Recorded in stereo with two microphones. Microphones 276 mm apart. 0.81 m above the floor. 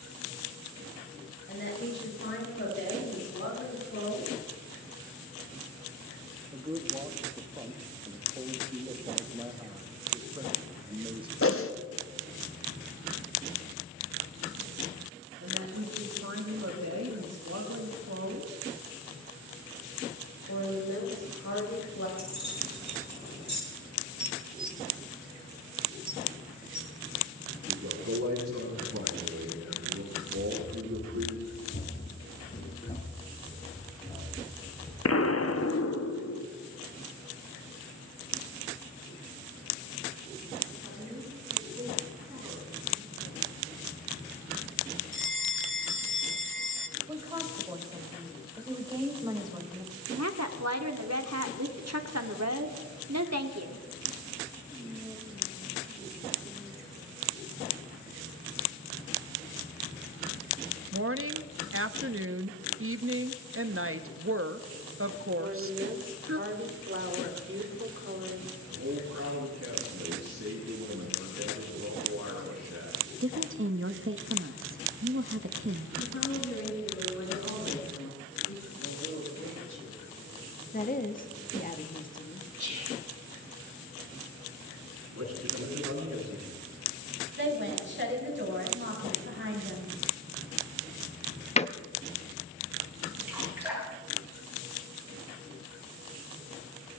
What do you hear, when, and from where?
1.5 s a woman speaking: 40° left (ahead or behind), 6.5 m; by 4.4 s 50° left (ahead or behind), 9.5 m
6.5 s a man speaking: 20° right (ahead or behind), 1.7 m
11.4 s a whoosh: 50° left (ahead or behind), 1.2 m
15.4 s a woman speaking: 65° right (ahead or behind), 5 m
20.5 s a woman speaking: 70° left (ahead or behind), 4 m
22.2 s keys jangling: 20° right (ahead or behind), 8.5 m
24.2 s dishes clattering: 30° right (ahead or behind), 1.6 m
27.7 s a man speaking: 65° right (ahead or behind), 7 m
30.4 s running footsteps: 70° left (ahead or behind), 2.5 m; by 35.0 s 10° left (ahead or behind), 7.5 m
35.0 s an explosion: 60° left (ahead or behind), 1.1 m
40.8 s a woman speaking: 15° right (ahead or behind), 7.5 m
45.1 s a bell: 45° left (ahead or behind), 0.8 m
47.0 s a woman speaking: 15° right (ahead or behind), 4 m
50.1 s a woman speaking: 65° right (ahead or behind), 1.8 m
54.7 s whispering: 10° right (ahead or behind), 2.5 m
60.9 s a woman speaking: 50° right (ahead or behind), 0.9 m
65.4 s a woman speaking: 45° right (ahead or behind), 2.5 m
68.7 s a man speaking: 70° right (ahead or behind), 5 m
73.2 s a woman speaking: 50° right (ahead or behind), 0.8 m
76.0 s a woman speaking: 65° left (ahead or behind), 7.5 m
78.8 s a man speaking: 45° left (ahead or behind), 6 m
80.7 s a woman speaking: 30° left (ahead or behind), 1.4 m
82.6 s whispering: 60° left (ahead or behind), 6 m
85.1 s a man speaking: 65° right (ahead or behind), 9 m
87.4 s a woman speaking: 45° right (ahead or behind), 5 m
91.6 s a door slam: 25° left (ahead or behind), 0.7 m
93.3 s dripping: 5° right (ahead or behind), 8 m